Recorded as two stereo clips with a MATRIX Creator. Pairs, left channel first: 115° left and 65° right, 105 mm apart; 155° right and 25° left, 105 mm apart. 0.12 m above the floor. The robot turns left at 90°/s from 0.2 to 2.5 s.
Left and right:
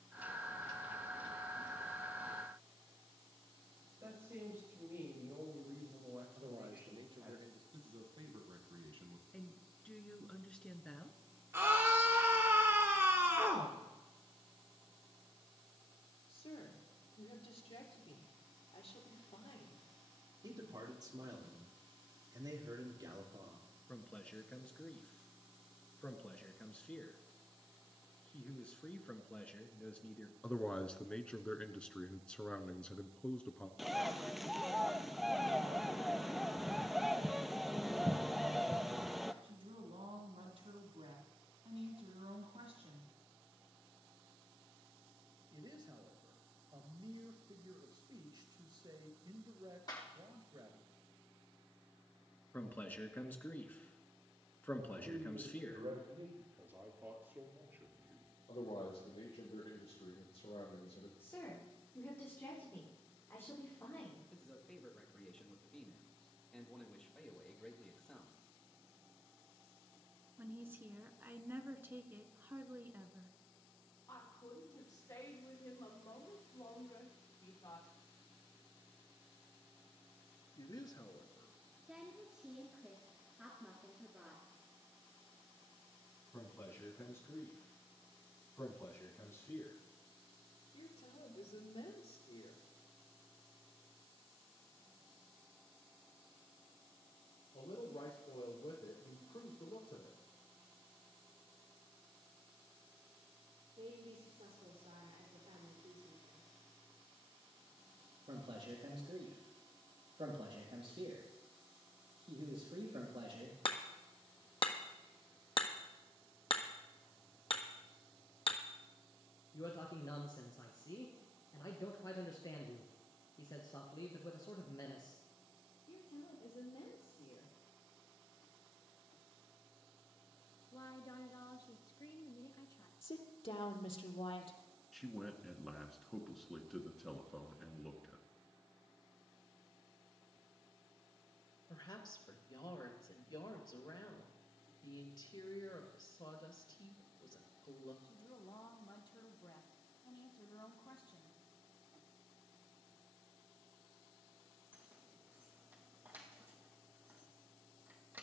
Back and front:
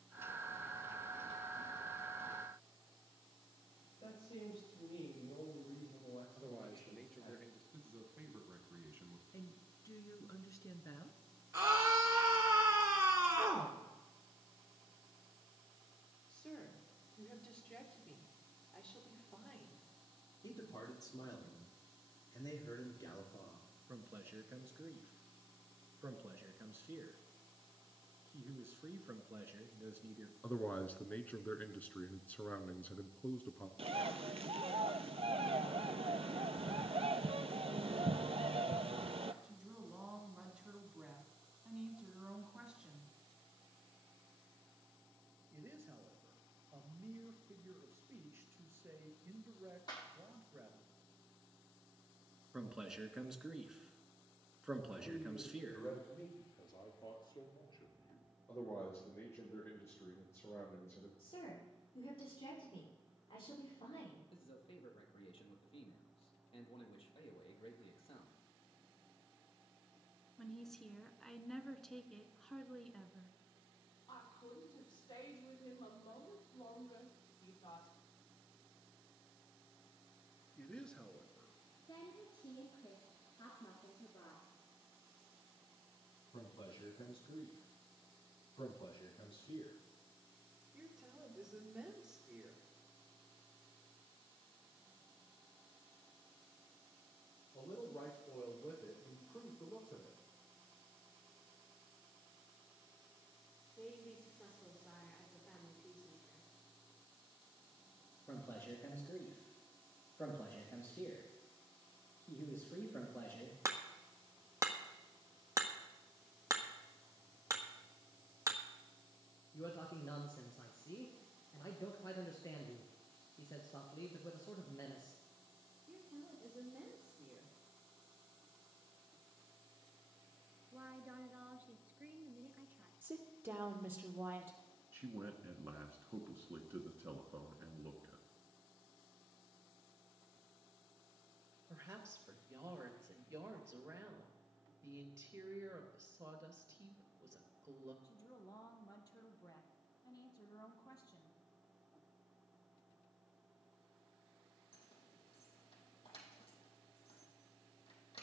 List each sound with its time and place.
4.0 s a woman speaking: 135° right, 8 m
6.3 s a man speaking: 75° right, 1.8 m
7.7 s a man speaking: 40° right, 2.5 m
9.3 s a woman speaking: 175° right, 1.3 m
11.5 s a scream: 20° right, 1.8 m
16.3 s a woman speaking: 125° left, 4 m
20.4 s a man speaking: 110° right, 3.5 m
23.9 s a man speaking: 55° left, 1.4 m
30.4 s a man speaking: 170° left, 1.1 m
33.8 s a bird: 20° left, 0.7 m
39.4 s a woman speaking: 60° right, 4 m
45.5 s a man speaking: 35° right, 2 m
49.9 s a clap: 160° left, 5 m
52.5 s a man speaking: 95° left, 1.7 m
54.9 s a man speaking: 90° right, 6 m
56.4 s a man speaking: 135° right, 2.5 m
58.5 s a man speaking: 140° left, 6 m
61.2 s a woman speaking: straight behind, 6.5 m
64.3 s a man speaking: 165° right, 3 m
70.4 s a woman speaking: 80° right, 1.1 m
74.1 s a woman speaking: 165° left, 6 m
80.6 s a man speaking: 125° left, 2 m
81.9 s a woman speaking: 145° right, 2.5 m
86.3 s a man speaking: straight behind, 9 m
90.7 s a woman speaking: 105° left, 5.5 m
97.5 s a man speaking: 145° left, 5 m
103.8 s a woman speaking: 80° right, 6.5 m
108.3 s a man speaking: 90° right, 3.5 m
113.7 s hammering: 80° left, 1.5 m
119.5 s a man speaking: 155° left, 2 m
125.9 s a woman speaking: 95° left, 3 m
130.7 s a woman speaking: 85° left, 2 m
133.0 s a woman speaking: 90° left, 3 m
134.9 s a man speaking: 30° left, 1.5 m
141.7 s a woman speaking: 80° left, 2.5 m
148.0 s a woman speaking: 155° left, 2.5 m
154.7 s keys jangling: 140° right, 3.5 m